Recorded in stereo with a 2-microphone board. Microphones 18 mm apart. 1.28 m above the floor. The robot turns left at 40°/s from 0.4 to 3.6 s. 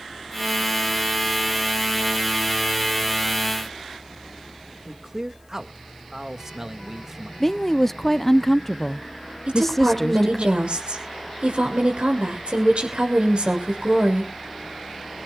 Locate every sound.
4.9 s a man speaking: 25° right (ahead or behind), 1.9 m
7.4 s a woman speaking: 10° left (ahead or behind), 0.5 m
9.5 s a woman speaking: 80° right, 6.5 m